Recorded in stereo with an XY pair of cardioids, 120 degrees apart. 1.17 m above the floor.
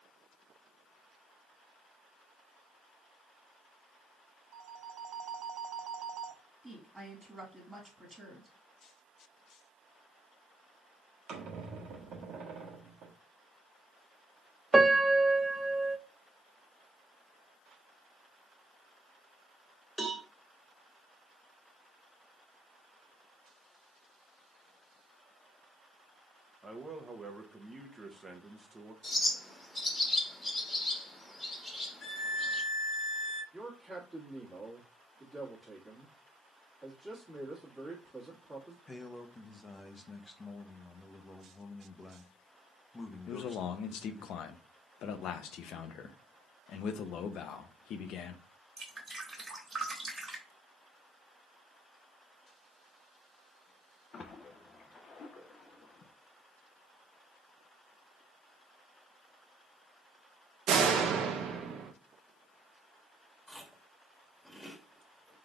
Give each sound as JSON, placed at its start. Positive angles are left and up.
{"t": 4.5, "sound": "a phone ringing", "azimuth_deg": -60, "distance_m": 0.7}
{"t": 6.6, "sound": "a woman speaking", "azimuth_deg": -10, "distance_m": 2.0}
{"t": 11.3, "sound": "a squeak", "azimuth_deg": -60, "distance_m": 1.2}
{"t": 14.7, "sound": "a piano", "azimuth_deg": -10, "distance_m": 0.7}
{"t": 20.0, "sound": "a cowbell", "azimuth_deg": -25, "distance_m": 1.8}
{"t": 26.6, "sound": "a man speaking", "azimuth_deg": -20, "distance_m": 1.1}
{"t": 29.0, "sound": "a bird", "azimuth_deg": 25, "distance_m": 1.3}
{"t": 32.0, "sound": "a violin", "azimuth_deg": 40, "distance_m": 0.7}
{"t": 33.5, "sound": "a man speaking", "azimuth_deg": -15, "distance_m": 1.5}
{"t": 38.9, "sound": "a man speaking", "azimuth_deg": 25, "distance_m": 0.9}
{"t": 43.3, "sound": "a man speaking", "azimuth_deg": 65, "distance_m": 0.7}
{"t": 48.8, "sound": "dripping", "azimuth_deg": -25, "distance_m": 1.8}
{"t": 54.1, "sound": "a splash", "azimuth_deg": 45, "distance_m": 0.7}
{"t": 60.7, "sound": "a door slam", "azimuth_deg": -55, "distance_m": 0.7}
{"t": 63.5, "sound": "chewing", "azimuth_deg": 10, "distance_m": 1.5}